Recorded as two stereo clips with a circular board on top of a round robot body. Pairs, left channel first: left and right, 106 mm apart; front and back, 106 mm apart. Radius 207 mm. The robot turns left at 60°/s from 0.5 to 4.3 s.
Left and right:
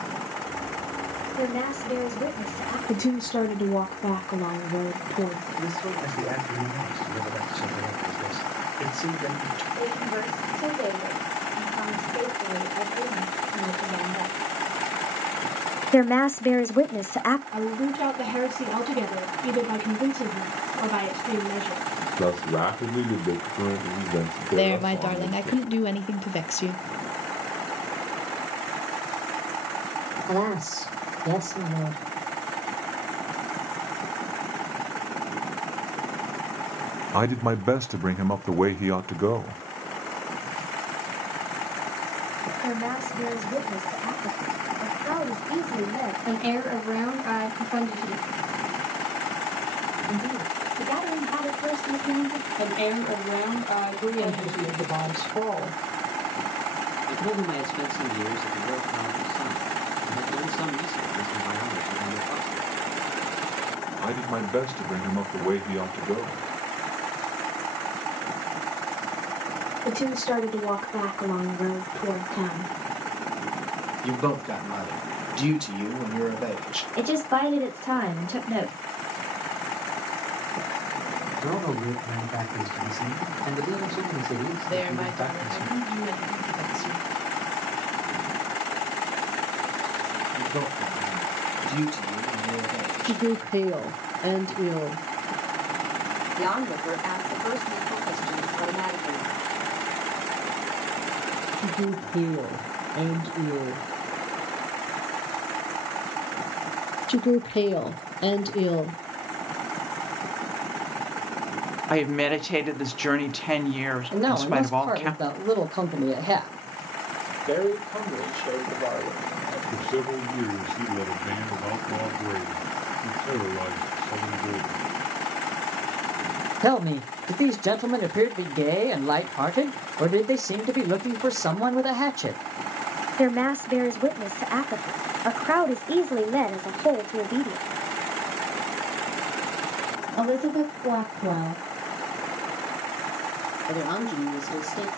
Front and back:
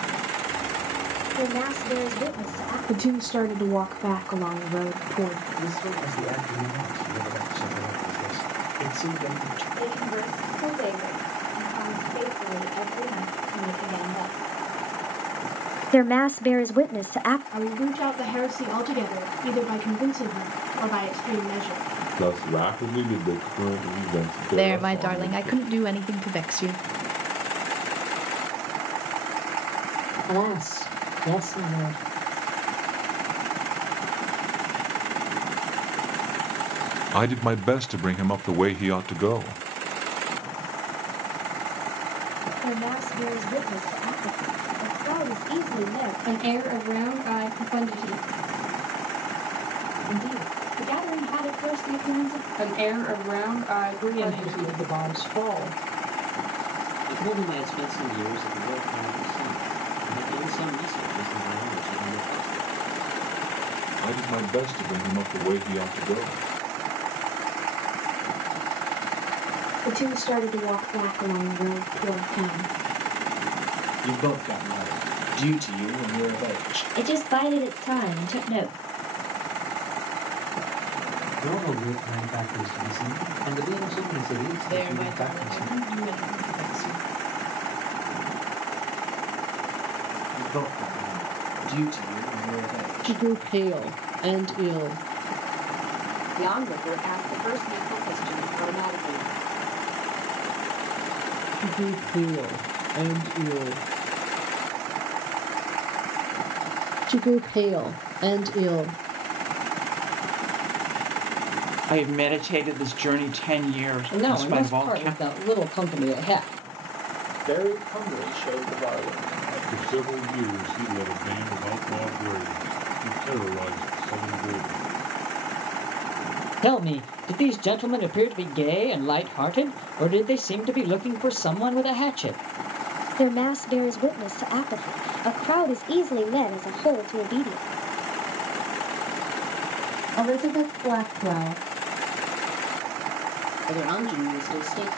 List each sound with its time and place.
1.4 s a woman speaking: 135° left, 1.8 m; by 2.8 s 50° left, 1.8 m
2.9 s a woman speaking: 155° left, 0.8 m; by 5.5 s 70° left, 0.8 m
5.6 s a man speaking: straight ahead, 2 m
9.8 s a woman speaking: 45° right, 2.5 m
15.9 s a woman speaking: 50° left, 0.6 m
17.5 s a woman speaking: 55° right, 2.5 m
22.2 s a man speaking: 30° left, 0.7 m
24.5 s a woman speaking: 100° left, 0.6 m
30.3 s a woman speaking: 35° right, 3 m
37.1 s a man speaking: 80° right, 0.6 m
42.6 s a woman speaking: 25° right, 1.7 m
46.2 s a woman speaking: 155° right, 1.6 m
50.1 s a woman speaking: 30° right, 3 m
52.6 s a woman speaking: 90° left, 1.5 m
54.0 s a woman speaking: 15° left, 1.7 m
57.1 s a man speaking: 10° left, 2.5 m
64.0 s a man speaking: 15° right, 1.5 m
69.8 s a woman speaking: 10° left, 1.8 m
74.0 s a man speaking: 5° right, 1.5 m
77.0 s a woman speaking: 20° right, 2 m
81.4 s a man speaking: 35° right, 2.5 m
84.7 s a woman speaking: 5° right, 1.8 m
90.3 s a man speaking: 75° right, 1.7 m
93.0 s a woman speaking: 155° right, 0.7 m
96.4 s a woman speaking: 5° right, 3 m
101.6 s a woman speaking: 75° right, 0.6 m
107.1 s a woman speaking: 125° left, 0.6 m
111.9 s a woman speaking: straight behind, 1.0 m
114.1 s a man speaking: 40° right, 0.7 m
117.5 s a man speaking: 45° right, 3 m
119.7 s a man speaking: 15° left, 1.9 m
126.6 s a man speaking: 30° right, 0.7 m
133.2 s a woman speaking: 20° right, 0.5 m
140.2 s a woman speaking: 90° right, 1.4 m
143.7 s a woman speaking: 145° left, 0.8 m